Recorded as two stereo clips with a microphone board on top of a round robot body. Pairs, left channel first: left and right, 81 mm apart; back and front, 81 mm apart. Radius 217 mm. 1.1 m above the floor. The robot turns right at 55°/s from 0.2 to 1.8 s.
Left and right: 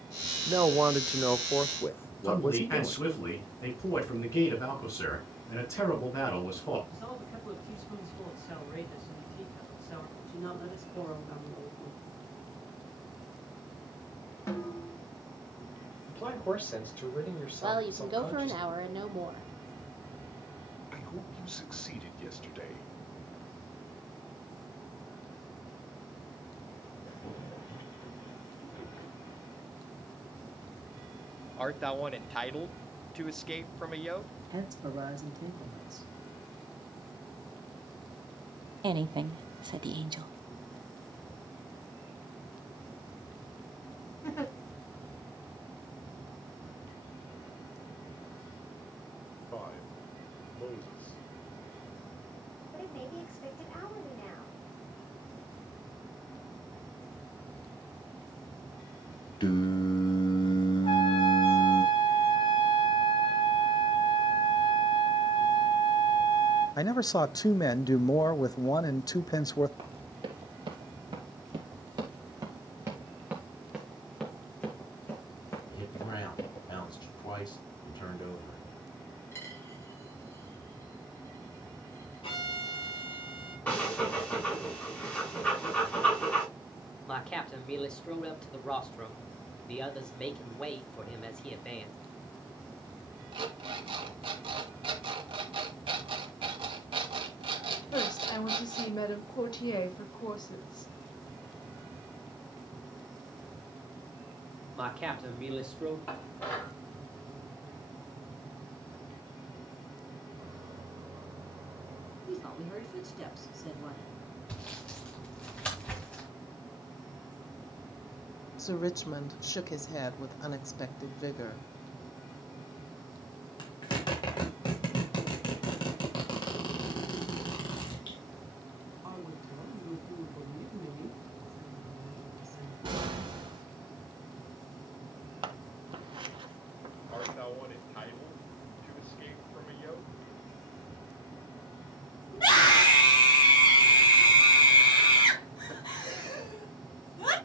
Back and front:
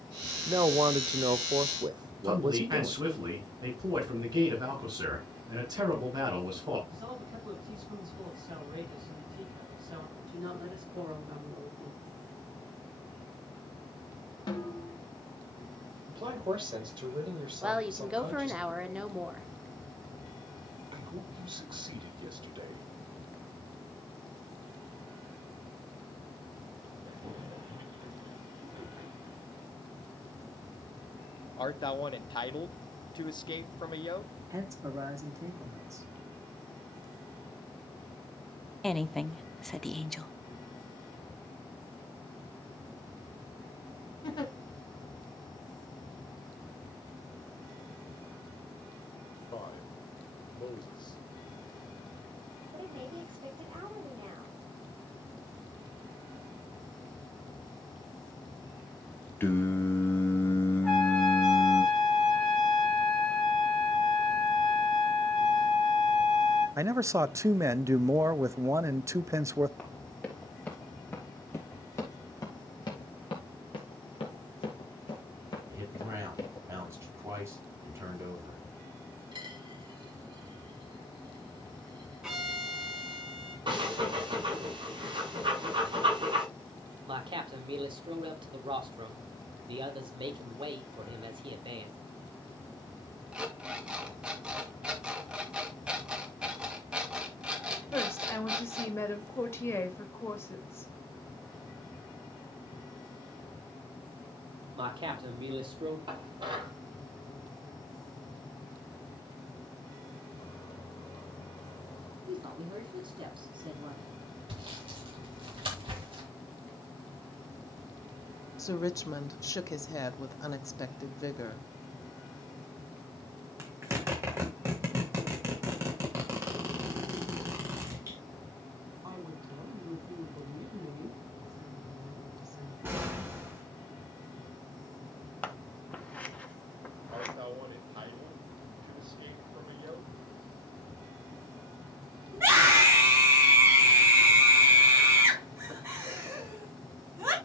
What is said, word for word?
Nell wanted to know forthwith what was he doing. And swiftly, they poured from the gate of Alcocer, and a terrible battle was fought. I saw a couple of teaspoons full of saleratus in the teacup, so do not let us quarrel down the road. Apply horse sense to ridding yourself. Well, you can go for an hour and no more. I hope you succeeded yesterday. Art thou one entitled to escape from a yoke? Hence arise entanglements. Anything, said the angel. Five. Moses. But it may be expected hourly now. Do. I never saw two men do more with one and twopence worth. Hit the ground, bounced twice, and turned over. My captain merely strode up to the rostrum, the others making way for him as he advanced. First, I want to see Madame Courtier for corsets. My captain merely strode. We thought we heard footsteps, said one. Sir Richmond shook his head with unexpected vigor.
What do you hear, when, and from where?
0.5 s a man speaking: 45° right, 0.6 m; by 3.0 s 30° left, 0.6 m
2.2 s a man speaking: 40° left, 7 m
6.9 s a man speaking: 30° left, 6 m
10.2 s a woman speaking: 30° left, 7 m
14.5 s a snare drum: 150° left, 1.3 m
16.1 s a man speaking: 20° left, 4 m
17.6 s a woman speaking: 75° right, 1.5 m
20.9 s a man speaking: 10° left, 2 m
27.1 s a splash: 40° left, 4.5 m
31.6 s a man speaking: 175° left, 1.0 m
34.5 s a man speaking: 50° right, 2 m
38.8 s a woman speaking: 95° right, 1.1 m
44.2 s a giggle: 150° left, 1.3 m
49.5 s a man speaking: 165° left, 2.5 m
52.7 s a woman speaking: 20° left, 6.5 m
59.4 s singing: 115° left, 2 m
60.8 s a trumpet: 85° left, 2.5 m
66.8 s a man speaking: 50° left, 0.6 m
69.8 s running footsteps: 100° right, 3 m; by 76.7 s 135° left, 2.5 m
75.7 s a man speaking: 55° left, 7.5 m
79.3 s a dropped coin: 30° left, 3 m
82.2 s a violin: 80° left, 4 m
83.7 s breathing: 20° left, 6.5 m
87.1 s a man speaking: 10° left, 2.5 m
93.3 s an alarm clock: 80° right, 1.8 m
97.9 s a woman speaking: 120° left, 3 m
104.8 s a man speaking: 10° right, 2 m
106.1 s dishes clattering: 25° left, 6.5 m
110.4 s a microwave: 145° right, 3 m
112.3 s a woman speaking: straight ahead, 5 m
114.5 s sawing: 15° left, 1.8 m
118.6 s a woman speaking: 135° left, 1.1 m
123.6 s a zipper: 60° left, 1.5 m
129.0 s a woman speaking: 35° right, 2.5 m
132.8 s an explosion: 65° right, 0.6 m
135.4 s scissors: 105° right, 1.3 m
137.1 s a man speaking: 20° left, 3.5 m
142.3 s a scream: 60° left, 6 m